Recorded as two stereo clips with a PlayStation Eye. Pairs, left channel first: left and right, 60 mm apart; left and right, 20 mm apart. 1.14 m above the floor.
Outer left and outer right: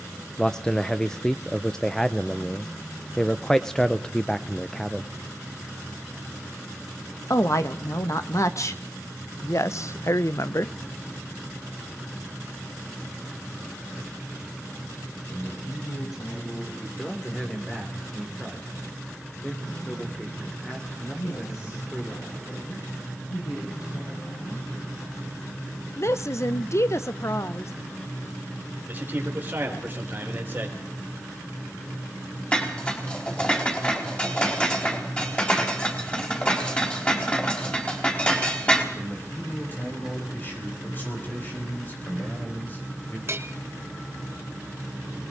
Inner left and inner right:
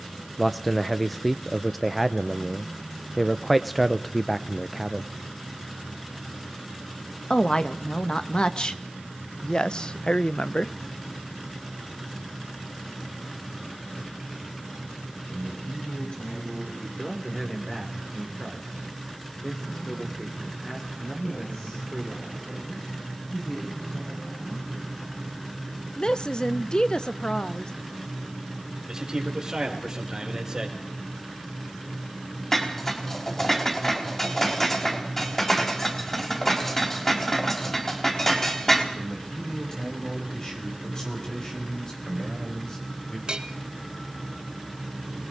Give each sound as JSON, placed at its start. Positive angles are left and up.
{"t": 0.4, "sound": "a man speaking", "side_deg": 10, "distance_m": 0.5}
{"t": 7.3, "sound": "a woman speaking", "side_deg": 55, "distance_m": 1.3}
{"t": 9.4, "sound": "a man speaking", "side_deg": 55, "distance_m": 0.7}
{"t": 15.3, "sound": "a man speaking", "side_deg": 85, "distance_m": 7.5}
{"t": 17.0, "sound": "a man speaking", "side_deg": 15, "distance_m": 4.5}
{"t": 21.1, "sound": "a woman speaking", "side_deg": 80, "distance_m": 9.5}
{"t": 26.0, "sound": "a woman speaking", "side_deg": 50, "distance_m": 1.0}
{"t": 28.9, "sound": "a man speaking", "side_deg": -30, "distance_m": 4.5}
{"t": 32.5, "sound": "dishes clattering", "side_deg": 20, "distance_m": 4.0}
{"t": 39.0, "sound": "a man speaking", "side_deg": 35, "distance_m": 5.0}
{"t": 43.3, "sound": "a bell", "side_deg": -45, "distance_m": 1.3}